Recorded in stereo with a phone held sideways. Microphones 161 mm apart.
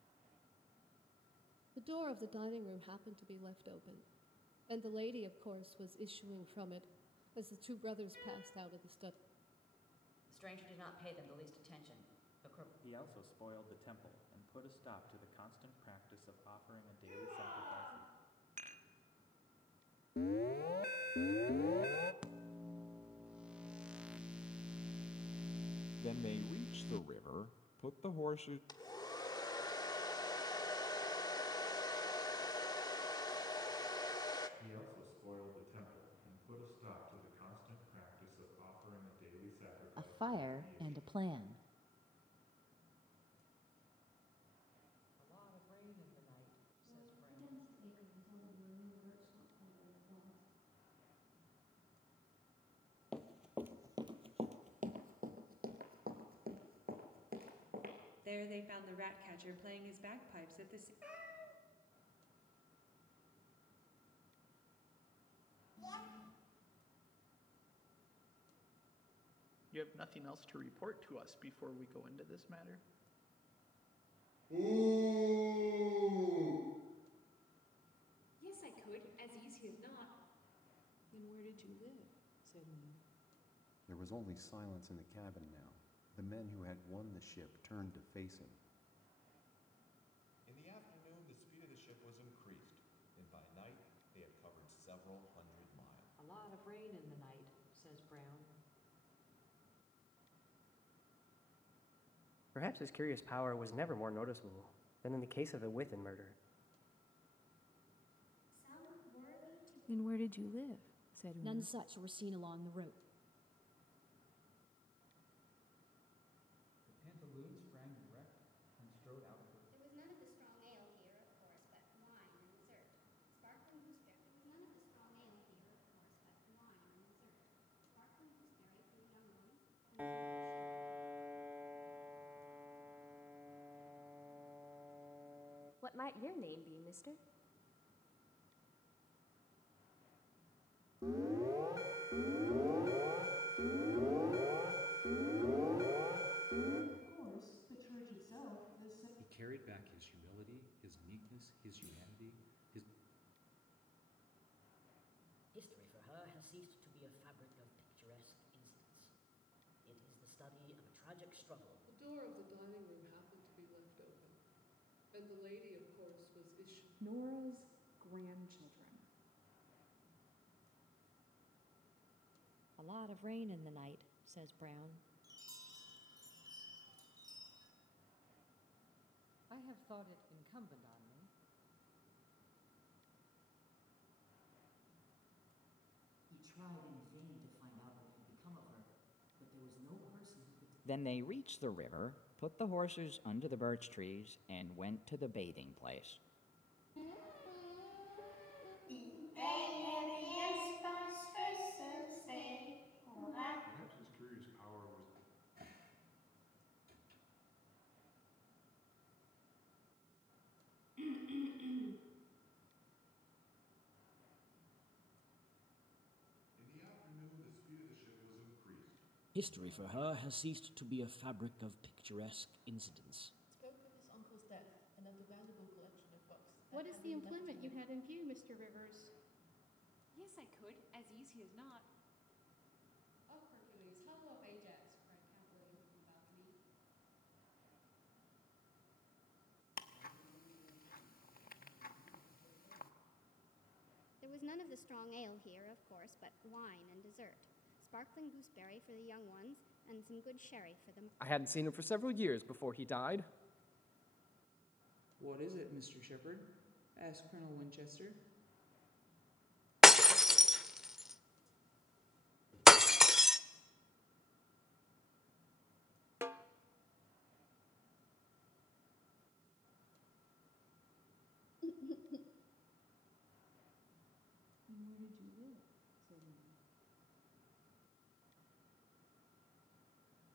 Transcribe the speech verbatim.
The door of the dining room happened to be left open, and the lady, of course, was issuing from it as the two brothers passed out of the study. The stranger did not pay them the least attention. He also spoiled the temple and put a stop to the constant practice of offering a daily sacrifice. Then they reached the river, put the horses... He also spoiled the temple and put a stop to the constant practice of offering a daily sacrifice. A fire and a plan. A lot of rain in the night, says Brown. There they found the rat catcher playing his bagpipes at the sea. You have nothing else to report to us before we go into this matter? Ooh. Yes, I could, as easy as not. Then where did you live? Said Moon. There was only silence in the cabin now. The men who had won the ship turned to face him. In the afternoon, the speed of the ship was increased, and by night, they had covered several hundred miles. A lot of rain in the night, says Brown. Perhaps his curious power was never more noticeable than in the case of the Withen murder. Then where did you live? Said Una. None such were seen along the road. The pantaloon sprang erect and strode outward. There was none of the strong ale here, of course, but wine and dessert. Sparkling gooseberry. There was none of the strong ale here, of course, but wine and dessert. Sparkling gooseberry for the young ones. What might your name be, mister? He carried back his humility, his meekness, his humanity, his... History for her has ceased to be a fabric of picturesque incidents. It is the study of a tragic struggle. The door of the dining room happened to be left open, and the lady, of course, was issued. Nora's grandchildren. A lot of rain in the night, says Brown. I have thought it incumbent on me. He tried in vain to find out what had become of her, but there was no person who could... Then they reached the river, put the horses under the birch trees, and went to the bathing place. Perhaps his curious power was... History for her has ceased to be a fabric of picturesque incidents. Spoke of his uncle's death and of the valuable collection of books. What is the employment you had in view, Mister Rivers? Yes, I could, as easy as not. Oh, Hercules, hello, Ajax, cried Capitoline from the balcony. There was none of the strong ale here, of course, but wine and dessert. Sparkling gooseberry for the young ones, and some good sherry for them. I hadn't seen him for several years before he died. What is it, Mister Shepherd? Asked Colonel Winchester. Where did you live? said he.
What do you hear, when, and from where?
1.8 s a woman speaking: 35° right (ahead or behind), 0.7 m
8.1 s a trumpet: 60° right (ahead or behind), 9.5 m
10.3 s a woman speaking: 5° left (ahead or behind), 4.5 m
12.8 s a man speaking: 35° left (ahead or behind), 1.8 m
17.1 s a shout: 55° right (ahead or behind), 9 m
18.6 s dishes clattering: 55° right (ahead or behind), 1.0 m
20.2 s an alarm: 85° left, 0.8 m
22.2 s a microwave: 5° right (ahead or behind), 0.7 m
26.0 s a man speaking: 45° left (ahead or behind), 0.5 m
28.7 s a hair dryer: 25° left (ahead or behind), 1.3 m
34.6 s a man speaking: 45° right (ahead or behind), 8.5 m
40.0 s a woman speaking: 30° right (ahead or behind), 0.6 m
45.2 s a woman speaking: 25° left (ahead or behind), 4.5 m
46.9 s a woman speaking: 40° right (ahead or behind), 8 m
53.1 s running footsteps: 5° left (ahead or behind), 1.4 m; by 58.0 s 65° right (ahead or behind), 3.5 m
58.2 s a woman speaking: 60° right (ahead or behind), 2 m
61.0 s a cat meowing: 5° right (ahead or behind), 4 m
65.8 s a child speaking: 25° left (ahead or behind), 3.5 m
69.7 s a man speaking: 5° right (ahead or behind), 1.4 m
74.5 s a shout: 55° right (ahead or behind), 4.5 m
78.4 s a woman speaking: 70° left (ahead or behind), 3 m
81.1 s a woman speaking: 50° left (ahead or behind), 2.0 m
83.9 s a man speaking: 20° left (ahead or behind), 1.4 m
90.5 s a man speaking: 45° left (ahead or behind), 3 m
96.2 s a woman speaking: 10° left (ahead or behind), 3 m
102.5 s a man speaking: 15° left (ahead or behind), 0.9 m
108.5 s a woman speaking: 55° left (ahead or behind), 7.5 m
109.9 s a woman speaking: 10° left (ahead or behind), 0.6 m
111.4 s a woman speaking: 30° right (ahead or behind), 0.7 m
116.9 s a man speaking: 5° right (ahead or behind), 4.5 m
119.7 s a woman speaking: 60° right (ahead or behind), 5 m
124.2 s a woman speaking: 45° left (ahead or behind), 7 m
130.0 s a piano: 10° right (ahead or behind), 1.1 m
135.8 s a woman speaking: 15° left (ahead or behind), 1.3 m
141.0 s an alarm: 20° right (ahead or behind), 3.5 m
146.9 s a woman speaking: 25° left (ahead or behind), 6.5 m
149.2 s a man speaking: 75° right (ahead or behind), 1.9 m
151.8 s a clunk: 55° right (ahead or behind), 9.5 m
155.5 s a man speaking: 10° right (ahead or behind), 2.5 m
161.9 s a woman speaking: 75° right (ahead or behind), 3.5 m
167.0 s a woman speaking: 60° right (ahead or behind), 1.4 m
172.8 s a woman speaking: 45° right (ahead or behind), 0.6 m
175.2 s a chime: 25° right (ahead or behind), 3.5 m
179.5 s a man speaking: 30° right (ahead or behind), 1.2 m
186.3 s a man speaking: 25° right (ahead or behind), 7.5 m
190.8 s a man speaking: 45° left (ahead or behind), 0.6 m
197.0 s a squeak: 40° left (ahead or behind), 7.5 m
198.9 s singing: 10° left (ahead or behind), 4.5 m
203.7 s a man speaking: centre (ahead or behind), 7 m
205.2 s a cupboard door: 70° right (ahead or behind), 2.5 m
211.0 s throat clearing: 50° right (ahead or behind), 5.5 m
216.6 s a man speaking: 85° right, 9.5 m
219.3 s a man speaking: 35° right (ahead or behind), 0.5 m
223.5 s a woman speaking: 55° left (ahead or behind), 4 m
226.7 s a woman speaking: 55° right (ahead or behind), 1.9 m
230.1 s a woman speaking: 5° right (ahead or behind), 1.8 m
233.3 s a woman speaking: 55° right (ahead or behind), 5 m
239.8 s ticking: 65° left (ahead or behind), 1.0 m
244.2 s a woman speaking: 55° left (ahead or behind), 0.8 m
251.2 s a man speaking: 15° left (ahead or behind), 0.5 m
255.2 s a woman speaking: 70° right (ahead or behind), 1.8 m
259.8 s breaking glass: 5° right (ahead or behind), 0.6 m
266.2 s a snare drum: 15° right (ahead or behind), 0.7 m
271.6 s laughter: 60° left (ahead or behind), 1.7 m
274.7 s a woman speaking: 45° right (ahead or behind), 1.7 m